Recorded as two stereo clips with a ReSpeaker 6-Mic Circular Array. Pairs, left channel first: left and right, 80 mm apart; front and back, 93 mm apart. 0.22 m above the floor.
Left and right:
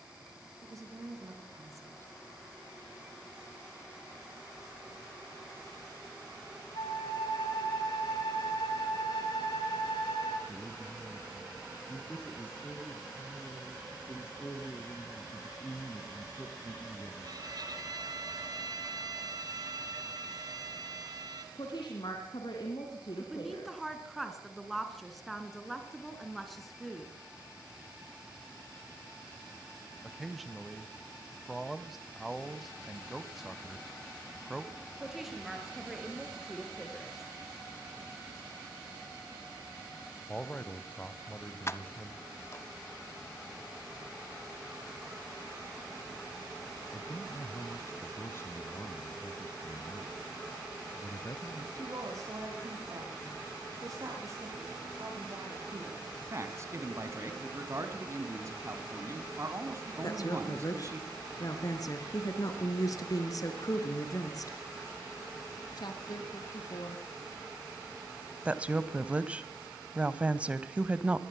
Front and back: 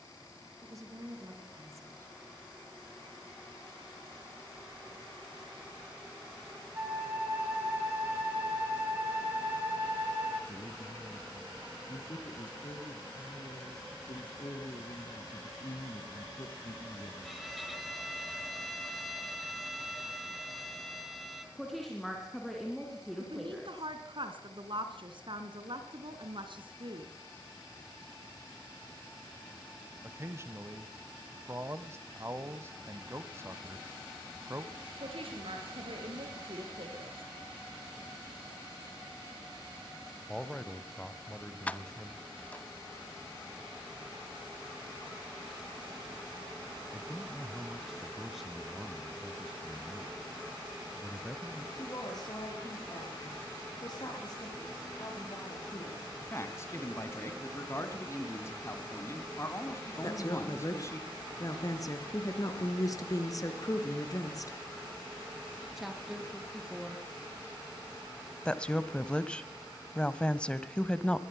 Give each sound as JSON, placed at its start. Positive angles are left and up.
{"t": 0.6, "sound": "a woman speaking", "azimuth_deg": -130, "distance_m": 3.0}
{"t": 6.8, "sound": "a flute", "azimuth_deg": 115, "distance_m": 3.0}
{"t": 10.5, "sound": "a man speaking", "azimuth_deg": 25, "distance_m": 2.0}
{"t": 17.2, "sound": "a violin", "azimuth_deg": -90, "distance_m": 2.0}
{"t": 21.6, "sound": "a woman speaking", "azimuth_deg": 90, "distance_m": 3.0}
{"t": 23.2, "sound": "a woman speaking", "azimuth_deg": 180, "distance_m": 3.0}
{"t": 30.0, "sound": "a man speaking", "azimuth_deg": -175, "distance_m": 1.0}
{"t": 35.0, "sound": "a woman speaking", "azimuth_deg": 180, "distance_m": 4.5}
{"t": 40.3, "sound": "a man speaking", "azimuth_deg": 65, "distance_m": 0.9}
{"t": 41.7, "sound": "keys jangling", "azimuth_deg": 65, "distance_m": 0.7}
{"t": 46.9, "sound": "a man speaking", "azimuth_deg": 95, "distance_m": 1.2}
{"t": 51.8, "sound": "a woman speaking", "azimuth_deg": -45, "distance_m": 8.5}
{"t": 56.2, "sound": "a man speaking", "azimuth_deg": -50, "distance_m": 2.5}
{"t": 60.0, "sound": "a woman speaking", "azimuth_deg": 50, "distance_m": 3.0}
{"t": 65.8, "sound": "a woman speaking", "azimuth_deg": 95, "distance_m": 1.9}
{"t": 68.5, "sound": "a woman speaking", "azimuth_deg": -55, "distance_m": 1.0}